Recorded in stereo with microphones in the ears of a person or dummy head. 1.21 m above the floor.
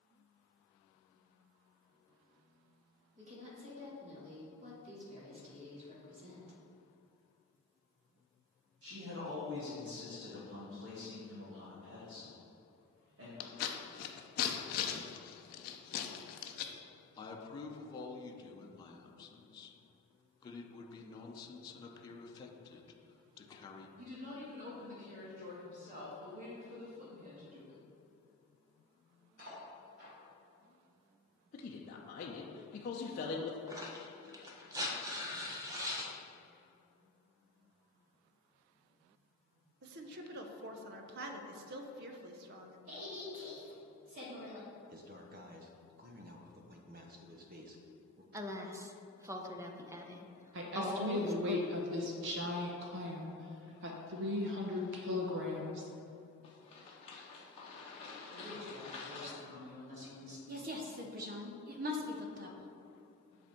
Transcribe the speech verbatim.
We cannot say definitely what these various deities represent. She had always insisted upon placing him upon a pedestal, and I approve of all you do in my absence, but it would be nonsense and appear affected to carry. He did not even open the carriage door himself, but waited for the footman to do it. But he did not mind it, because he fell in with... The centripetal force on our planet is still fearfully strong. Baby teeth, said Marilla. His dark eyes, glaring out of the white mask of his face. Alas, faltered Aphrodite. I estimate the weight of this giant clam at three hundred kilograms. Yes, yes, said Brajan. It must be looked up.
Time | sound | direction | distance
3.2 | a woman speaking | 40° right (ahead or behind) | 1.6 m
8.8 | a man speaking | 60° right (ahead or behind) | 1.2 m
13.4 | scissors | 45° left (ahead or behind) | 0.6 m
17.2 | a man speaking | 20° left (ahead or behind) | 0.7 m
24.0 | a woman speaking | 40° right (ahead or behind) | 1.6 m
29.4 | cutlery clinking | 50° right (ahead or behind) | 2.0 m
31.5 | a man speaking | 45° left (ahead or behind) | 0.5 m
33.7 | tearing paper | 20° right (ahead or behind) | 0.6 m
39.8 | a woman speaking | 55° right (ahead or behind) | 0.5 m
42.9 | a woman speaking | 40° right (ahead or behind) | 1.6 m
44.9 | a man speaking | 40° right (ahead or behind) | 0.6 m
48.3 | a woman speaking | 15° right (ahead or behind) | 0.5 m
50.5 | a woman speaking | 65° right (ahead or behind) | 0.7 m
56.4 | a rattle | 35° left (ahead or behind) | 1.3 m
58.3 | a woman speaking | 40° right (ahead or behind) | 2 m
60.5 | a woman speaking | 35° right (ahead or behind) | 0.6 m